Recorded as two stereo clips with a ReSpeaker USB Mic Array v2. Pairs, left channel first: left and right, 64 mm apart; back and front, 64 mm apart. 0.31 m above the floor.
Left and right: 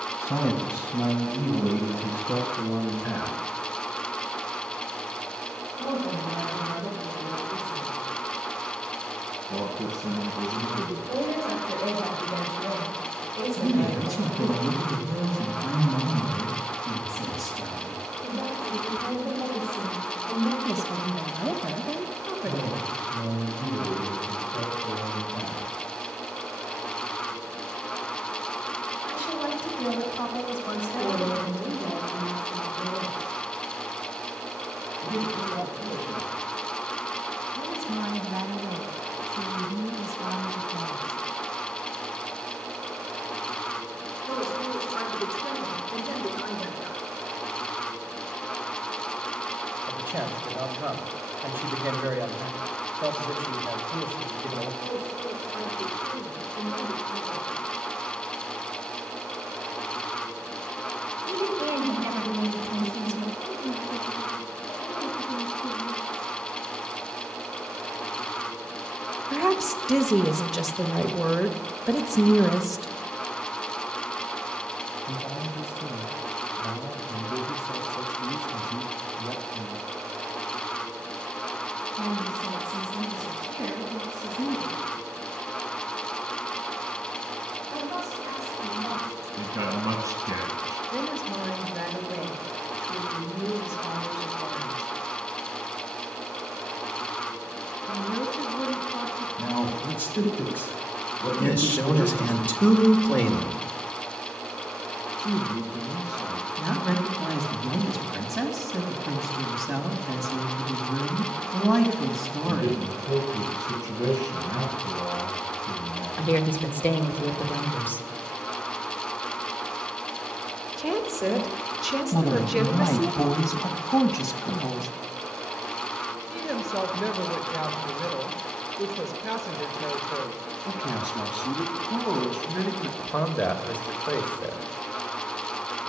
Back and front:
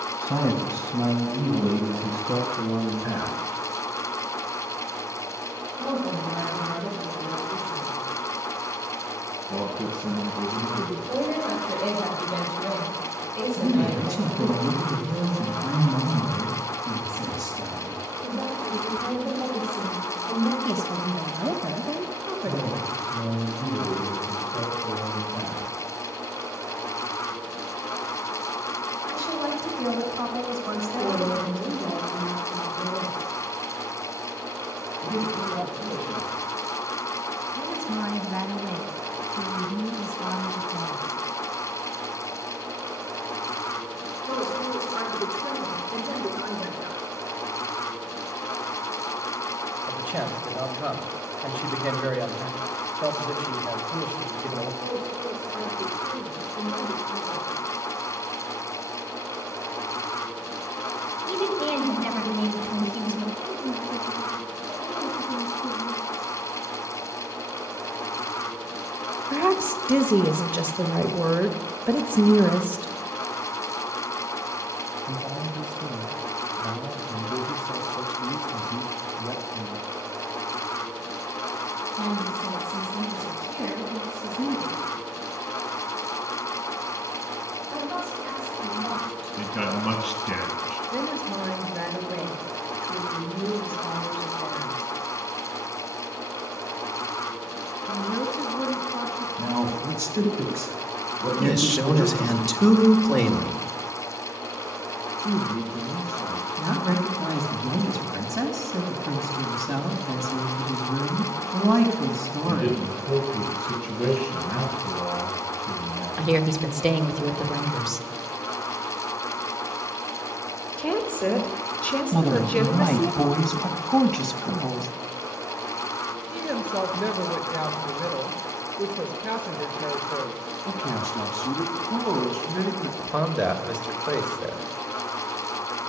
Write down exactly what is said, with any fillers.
Scientists now easily construct one path. Telephone lines are identical to electricity. Output sound visible. Four years after Ahab began to reign, Asa died of Go look at the hills behind my mother, he said stoutly. Perhaps if you had the legacy, and not just having a library and property. Now you will construct one path. I should like to feel that Papa was once there. Four Roman windows on outside doors. Begin to pull out foolishness. Hannah's mind ran away to review his father's affairs. Those fools tried to betray me, and then the eye went out. But the chance did not come, and she became very unhappy, felt as if she had foolishly given away. Those fools tried to betray me, and then the eye went out. Even Anne had never been able to infuse what I didn't say a word, but always within two words. Perhaps dizzy isn't just the right word, but it's nearest. Combine this scene now and give yourself such ease as you've yet found. Hannah said since numbers are here, X is needed. I must ask you not. It got much damaged. Hannah's mind ran away to a review of his father's affairs. And Joseph would have thought her... Now, let's still fix it. What he has shown his hand too plainly. Two weaklings cannot recognize the youngest princess, said the prince to himself as he entered his room. A likely story. He didn't cope with the situation after all too much. I hear he's been staying with you at the Rangers. Chance it. Chance the legitimacy. My boys, what gorgeous girls. He himself never went down to the middle, which was passenger territory. The cast-off suit of clothes ready for combat, Mister Clay said.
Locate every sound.
0.2 s a man speaking: 50° left, 2.0 m; by 3.4 s 25° left, 3.5 m
5.8 s a woman speaking: 35° right, 7 m
9.5 s a man speaking: 65° right, 5.5 m
11.1 s a woman speaking: 50° right, 7 m
13.5 s a man speaking: 5° right, 4.5 m
18.2 s a woman speaking: 45° right, 2.5 m
20.6 s a woman speaking: 10° right, 1.6 m
22.4 s a man speaking: 45° right, 6.5 m
29.1 s a woman speaking: 30° left, 3 m
31.0 s a woman speaking: 45° right, 3 m
35.0 s a man speaking: 5° right, 6 m
37.5 s a woman speaking: 70° right, 2.5 m
44.3 s a woman speaking: 10° left, 4.5 m
49.9 s a man speaking: 50° right, 1.3 m
54.8 s a woman speaking: 20° left, 3.5 m
61.3 s a woman speaking: 60° right, 2.5 m
63.4 s a woman speaking: 20° right, 6.5 m
69.3 s a woman speaking: 5° right, 0.9 m
75.1 s a man speaking: 70° left, 1.3 m
82.0 s a woman speaking: 25° right, 8 m
87.7 s a woman speaking: 50° right, 7 m
89.4 s a man speaking: 85° right, 1.9 m
90.9 s a woman speaking: 25° right, 1.6 m
97.9 s a woman speaking: 5° left, 2.5 m
99.4 s a man speaking: 35° left, 1.7 m
101.4 s a man speaking: 90° left, 0.9 m
105.2 s a man speaking: 15° right, 1.4 m
106.6 s a woman speaking: 5° right, 2.5 m
112.5 s a man speaking: 60° right, 4.5 m
116.2 s a woman speaking: 75° left, 1.0 m
120.8 s a woman speaking: 175° right, 1.1 m
122.1 s a woman speaking: 90° left, 1.1 m
126.3 s a woman speaking: 5° right, 1.1 m
130.7 s a man speaking: 20° right, 2 m
133.0 s a man speaking: 60° left, 0.9 m